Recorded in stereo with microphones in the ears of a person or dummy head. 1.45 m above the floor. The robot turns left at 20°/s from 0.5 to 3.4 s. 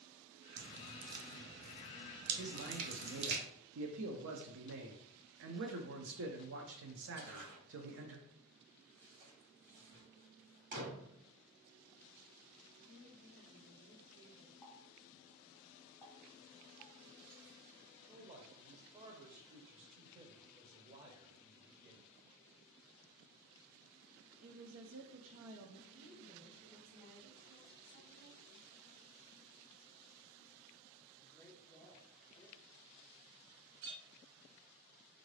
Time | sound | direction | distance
0.6 | dripping | 60° right (ahead or behind) | 0.8 m
2.4 | a man speaking | 50° right (ahead or behind) | 0.5 m
7.2 | a zipper | 45° right (ahead or behind) | 1.6 m
12.8 | a woman speaking | 40° right (ahead or behind) | 1.9 m
14.6 | a running tap | 5° left (ahead or behind) | 1.7 m
18.1 | a man speaking | 30° right (ahead or behind) | 0.7 m
24.4 | a woman speaking | 75° right (ahead or behind) | 0.5 m
25.9 | a woman speaking | 20° right (ahead or behind) | 2.0 m
31.2 | a man speaking | centre (ahead or behind) | 0.6 m
33.8 | a clink | 60° right (ahead or behind) | 1.1 m